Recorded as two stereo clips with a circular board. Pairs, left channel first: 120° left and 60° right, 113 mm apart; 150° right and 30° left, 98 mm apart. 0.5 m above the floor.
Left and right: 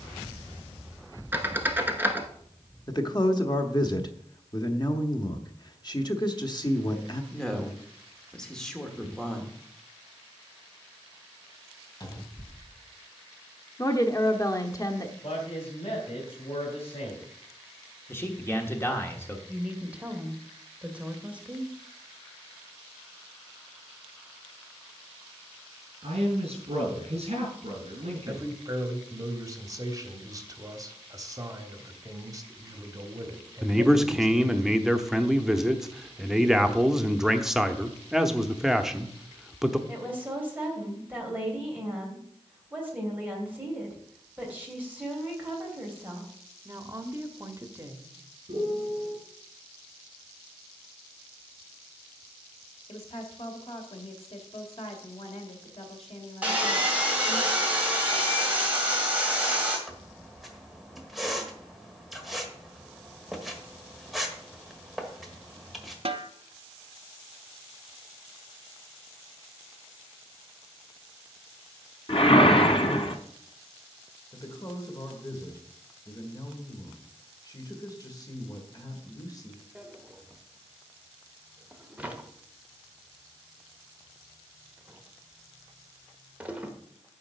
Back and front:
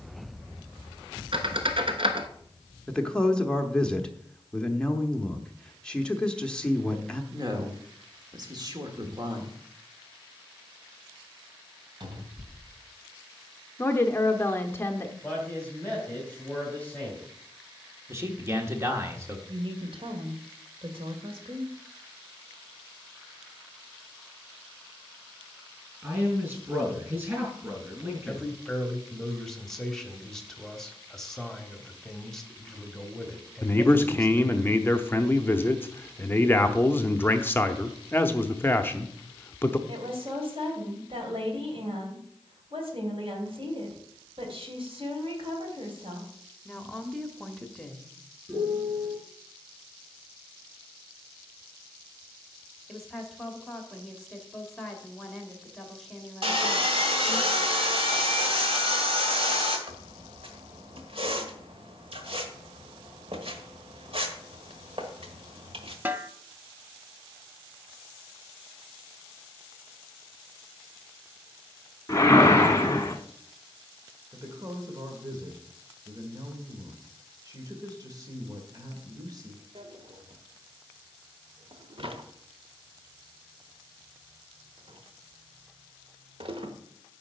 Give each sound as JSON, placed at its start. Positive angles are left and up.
{"t": 1.3, "sound": "a squeak", "azimuth_deg": 10, "distance_m": 0.9}
{"t": 2.9, "sound": "a woman speaking", "azimuth_deg": 135, "distance_m": 1.0}
{"t": 7.3, "sound": "a woman speaking", "azimuth_deg": 40, "distance_m": 1.6}
{"t": 12.0, "sound": "a cupboard door", "azimuth_deg": 70, "distance_m": 2.0}
{"t": 13.8, "sound": "a woman speaking", "azimuth_deg": 160, "distance_m": 0.9}
{"t": 15.2, "sound": "a man speaking", "azimuth_deg": 135, "distance_m": 3.0}
{"t": 18.1, "sound": "a man speaking", "azimuth_deg": 70, "distance_m": 1.3}
{"t": 19.5, "sound": "a woman speaking", "azimuth_deg": 15, "distance_m": 1.6}
{"t": 26.0, "sound": "a man speaking", "azimuth_deg": -35, "distance_m": 4.5}
{"t": 28.3, "sound": "a man speaking", "azimuth_deg": -70, "distance_m": 1.2}
{"t": 33.6, "sound": "a man speaking", "azimuth_deg": -140, "distance_m": 0.7}
{"t": 39.9, "sound": "a woman speaking", "azimuth_deg": 15, "distance_m": 3.0}
{"t": 46.6, "sound": "a woman speaking", "azimuth_deg": -75, "distance_m": 1.0}
{"t": 48.5, "sound": "a piano", "azimuth_deg": -35, "distance_m": 4.5}
{"t": 52.9, "sound": "a woman speaking", "azimuth_deg": 125, "distance_m": 2.0}
{"t": 56.4, "sound": "sawing", "azimuth_deg": 15, "distance_m": 2.5}
{"t": 59.9, "sound": "a squeak", "azimuth_deg": 30, "distance_m": 1.4}
{"t": 66.0, "sound": "a snare drum", "azimuth_deg": -40, "distance_m": 0.6}
{"t": 72.1, "sound": "a whoosh", "azimuth_deg": 155, "distance_m": 0.9}
{"t": 74.3, "sound": "a woman speaking", "azimuth_deg": 75, "distance_m": 1.8}
{"t": 79.8, "sound": "a drawer", "azimuth_deg": 15, "distance_m": 0.9}